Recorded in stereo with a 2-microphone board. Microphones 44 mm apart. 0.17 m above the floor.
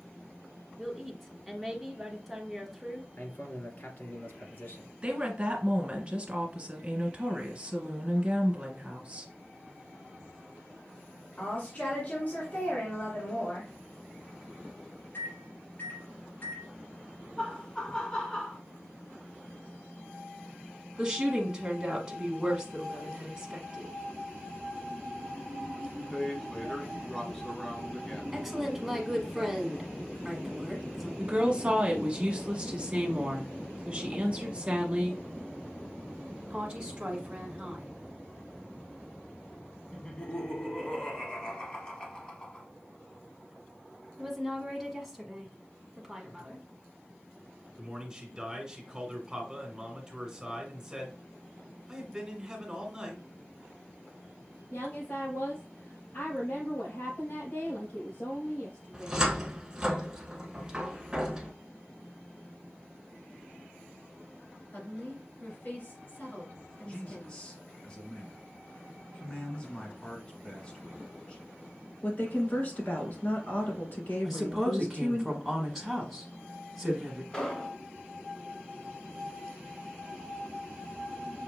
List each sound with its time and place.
0.8 s a woman speaking: centre (ahead or behind), 1.3 m
3.2 s a man speaking: 50° left (ahead or behind), 1.9 m
5.0 s a woman speaking: 25° right (ahead or behind), 1.4 m
11.4 s a woman speaking: 40° left (ahead or behind), 1.7 m
15.1 s a microwave: 45° left (ahead or behind), 2.5 m
17.4 s laughter: 20° left (ahead or behind), 2 m
21.0 s a woman speaking: 15° right (ahead or behind), 1.1 m
25.7 s a man speaking: 5° left (ahead or behind), 1.0 m
28.3 s a woman speaking: 5° right (ahead or behind), 1.2 m
31.2 s a woman speaking: 25° right (ahead or behind), 1.2 m
36.5 s a woman speaking: 20° right (ahead or behind), 1.2 m
39.9 s laughter: 20° left (ahead or behind), 1.1 m
44.2 s a woman speaking: 5° right (ahead or behind), 1.2 m
47.8 s a man speaking: 15° right (ahead or behind), 1.5 m
54.7 s a woman speaking: 60° left (ahead or behind), 3.5 m
58.9 s a cupboard door: 15° right (ahead or behind), 0.9 m
64.7 s a woman speaking: 45° left (ahead or behind), 2.5 m
66.9 s a man speaking: 20° left (ahead or behind), 1.6 m
72.0 s a woman speaking: 45° left (ahead or behind), 2.5 m
74.2 s a woman speaking: centre (ahead or behind), 1.2 m
77.3 s an explosion: 15° left (ahead or behind), 1.4 m